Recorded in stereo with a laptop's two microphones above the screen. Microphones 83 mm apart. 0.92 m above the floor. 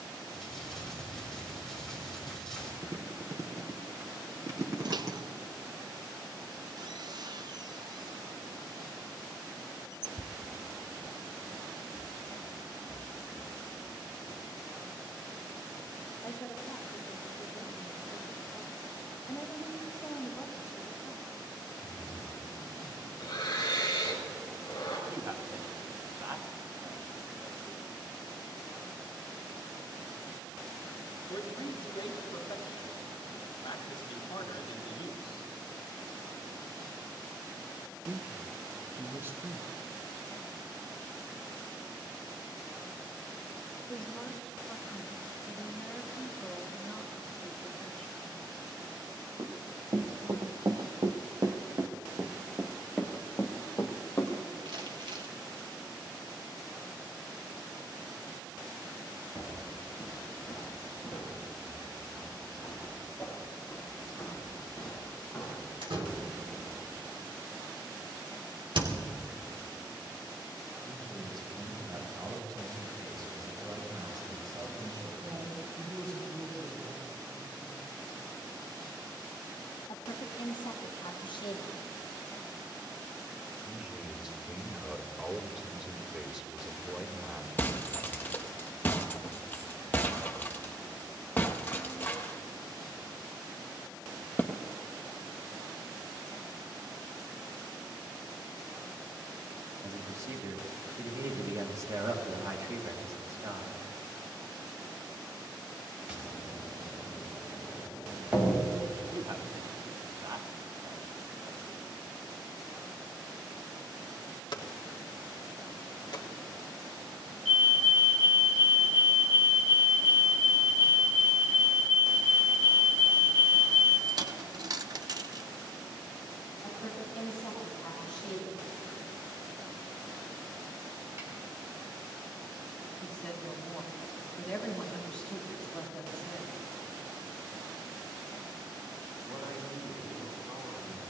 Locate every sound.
0.3 s crumpling: 5° left (ahead or behind), 4.5 m
2.8 s chewing: 40° right (ahead or behind), 3 m
4.8 s a microwave: 60° right (ahead or behind), 0.5 m
10.2 s footsteps: 30° right (ahead or behind), 1.1 m; by 16.1 s 5° left (ahead or behind), 4 m
16.2 s a woman speaking: 30° left (ahead or behind), 1.8 m
21.8 s breathing: 60° left (ahead or behind), 3.5 m
25.1 s a man speaking: 30° right (ahead or behind), 1.4 m
31.3 s a man speaking: 80° left, 2 m
38.0 s a man speaking: 25° right (ahead or behind), 1.3 m
43.9 s a woman speaking: 5° left (ahead or behind), 1.2 m
49.4 s running footsteps: 60° right (ahead or behind), 2.5 m; by 54.3 s 30° left (ahead or behind), 2 m
54.6 s crumpling: 75° right (ahead or behind), 2.5 m
59.4 s footsteps: 15° right (ahead or behind), 4.5 m; by 66.7 s 10° left (ahead or behind), 7.5 m
65.8 s a door slam: 80° right, 2.5 m
70.8 s a man speaking: 55° right (ahead or behind), 7.5 m
75.2 s a man speaking: 55° right (ahead or behind), 5.5 m
79.9 s a woman speaking: 75° left (ahead or behind), 1.3 m
83.7 s a man speaking: 10° right (ahead or behind), 3 m
87.6 s breaking glass: 20° left (ahead or behind), 1.6 m
99.8 s a man speaking: 40° right (ahead or behind), 2.5 m
106.1 s tapping: 15° right (ahead or behind), 4 m
109.1 s a man speaking: 55° right (ahead or behind), 2.0 m
114.5 s hammering: 60° left (ahead or behind), 1.8 m
117.5 s a fire alarm: 5° left (ahead or behind), 4 m
124.1 s a dropped coin: 55° right (ahead or behind), 0.9 m
126.6 s a woman speaking: 10° left (ahead or behind), 4.5 m
131.2 s a snare drum: 35° right (ahead or behind), 4 m
133.0 s a woman speaking: 15° left (ahead or behind), 2.5 m
139.2 s a man speaking: 70° right (ahead or behind), 5.5 m